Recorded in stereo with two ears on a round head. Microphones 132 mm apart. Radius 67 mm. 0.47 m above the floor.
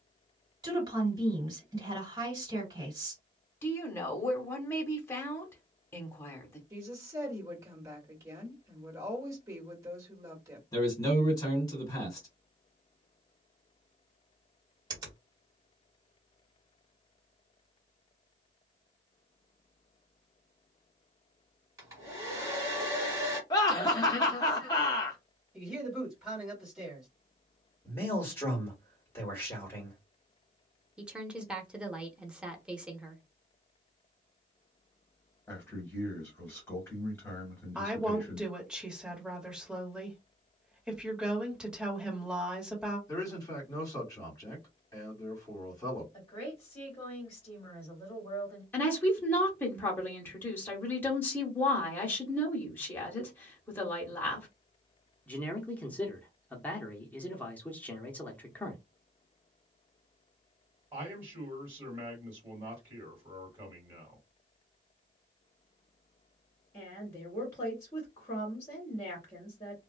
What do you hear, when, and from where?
0.6 s a woman speaking: 30° right (ahead or behind), 1.9 m
3.6 s a woman speaking: 20° left (ahead or behind), 0.9 m
6.7 s a woman speaking: 20° right (ahead or behind), 1.6 m
10.7 s a man speaking: 25° left (ahead or behind), 1.8 m
14.9 s a finger snap: 30° right (ahead or behind), 1.7 m
21.8 s a hair dryer: 25° right (ahead or behind), 1.5 m
23.5 s laughter: 25° left (ahead or behind), 0.8 m
25.5 s a man speaking: 5° right (ahead or behind), 1.7 m
27.9 s a man speaking: 15° left (ahead or behind), 1.5 m
31.0 s a woman speaking: 5° right (ahead or behind), 0.7 m
35.5 s a man speaking: 15° left (ahead or behind), 1.5 m
37.8 s a woman speaking: 5° right (ahead or behind), 1.5 m
43.1 s a man speaking: 25° left (ahead or behind), 1.4 m
46.1 s a woman speaking: 20° left (ahead or behind), 1.8 m
48.7 s a woman speaking: 15° left (ahead or behind), 1.0 m
55.3 s a man speaking: 10° left (ahead or behind), 0.7 m
60.9 s a man speaking: 20° right (ahead or behind), 1.7 m
66.7 s a woman speaking: 20° left (ahead or behind), 1.5 m